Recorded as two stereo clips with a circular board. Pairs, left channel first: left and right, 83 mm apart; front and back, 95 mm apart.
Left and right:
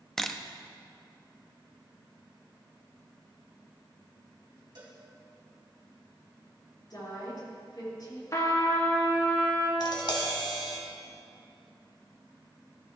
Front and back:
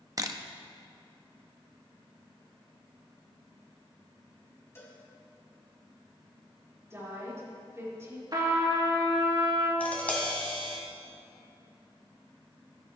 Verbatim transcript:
Died fifteen.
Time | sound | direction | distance
0.2 | a camera shutter | 175° left | 0.6 m
4.8 | a cowbell | 60° right | 2 m
6.9 | a woman speaking | 120° left | 4.5 m
8.3 | a trumpet | 135° left | 2.0 m
9.8 | tapping | 75° left | 1.9 m